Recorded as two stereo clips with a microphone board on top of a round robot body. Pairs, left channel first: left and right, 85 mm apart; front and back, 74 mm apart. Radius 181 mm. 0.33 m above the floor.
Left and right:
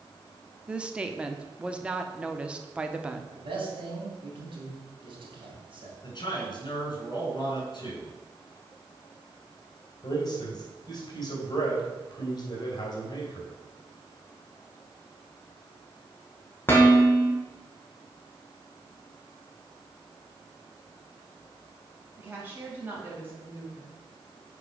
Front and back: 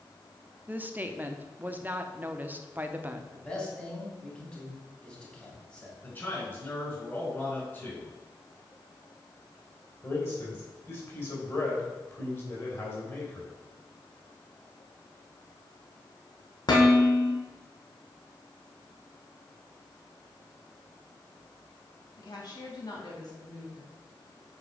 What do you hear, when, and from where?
0.7 s a woman speaking: 155° right, 1.2 m
3.3 s a man speaking: 80° right, 3 m
6.0 s a man speaking: 60° left, 4 m
10.0 s a man speaking: 55° left, 3.5 m
16.7 s dishes clattering: 25° left, 2.5 m
22.2 s a woman speaking: 25° right, 3.5 m